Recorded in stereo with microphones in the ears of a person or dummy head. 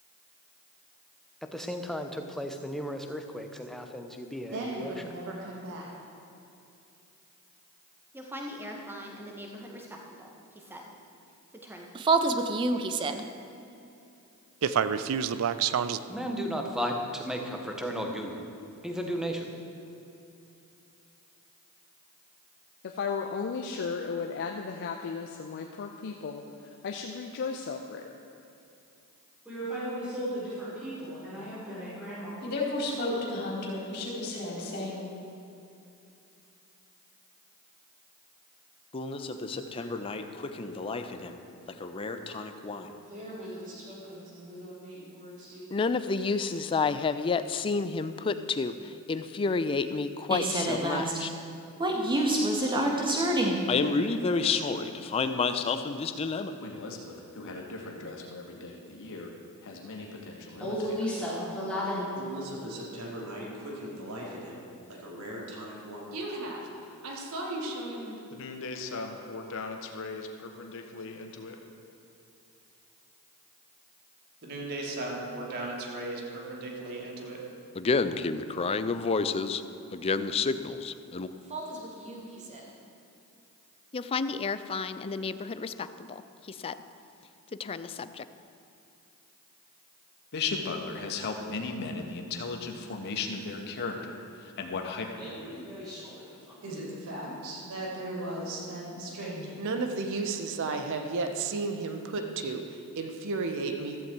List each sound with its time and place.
1.4 s a man speaking: centre (ahead or behind), 1.0 m
4.5 s a woman speaking: 65° right (ahead or behind), 1.6 m
8.1 s a woman speaking: 15° right (ahead or behind), 1.9 m
11.9 s a woman speaking: 25° right (ahead or behind), 1.0 m
14.6 s a man speaking: 75° right (ahead or behind), 0.7 m
16.1 s a man speaking: 10° right (ahead or behind), 1.5 m
22.8 s a woman speaking: 50° left (ahead or behind), 0.7 m
29.4 s a woman speaking: 5° right (ahead or behind), 5 m
32.4 s a woman speaking: 60° left (ahead or behind), 4.5 m
38.9 s a man speaking: 35° left (ahead or behind), 1.1 m
43.0 s a woman speaking: 45° right (ahead or behind), 5 m
45.7 s a woman speaking: 30° left (ahead or behind), 0.6 m
50.3 s a woman speaking: 25° right (ahead or behind), 2.0 m
53.7 s a man speaking: 35° left (ahead or behind), 0.8 m
56.6 s a man speaking: 70° left (ahead or behind), 2 m
60.6 s a woman speaking: 10° left (ahead or behind), 5 m
62.1 s a man speaking: 80° right, 4.5 m
66.1 s a woman speaking: 75° right (ahead or behind), 3.5 m
68.3 s a man speaking: 75° left (ahead or behind), 1.6 m
74.4 s a man speaking: 50° right (ahead or behind), 3.5 m
77.8 s a man speaking: 35° left (ahead or behind), 0.7 m
81.4 s a woman speaking: 40° right (ahead or behind), 2.5 m
83.9 s a woman speaking: 35° left (ahead or behind), 0.6 m
90.3 s a man speaking: 60° left (ahead or behind), 1.9 m
95.2 s a man speaking: 20° right (ahead or behind), 6 m
96.6 s a woman speaking: 80° right, 6 m
99.6 s a woman speaking: 75° right (ahead or behind), 1.4 m